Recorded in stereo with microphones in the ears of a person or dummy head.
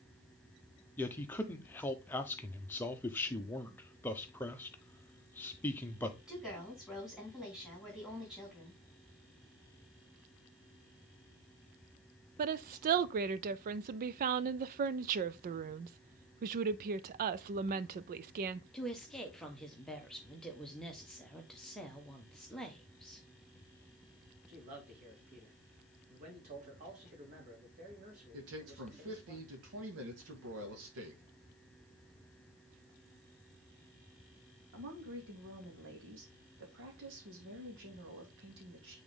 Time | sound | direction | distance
1.0 | a man speaking | 10° left (ahead or behind) | 1.0 m
6.3 | a woman speaking | 5° right (ahead or behind) | 4.5 m
12.4 | a woman speaking | 50° right (ahead or behind) | 0.5 m
18.7 | a woman speaking | centre (ahead or behind) | 1.2 m
24.5 | a man speaking | 45° right (ahead or behind) | 3 m
28.3 | a man speaking | 65° right (ahead or behind) | 1.8 m
34.7 | a woman speaking | 65° right (ahead or behind) | 2.5 m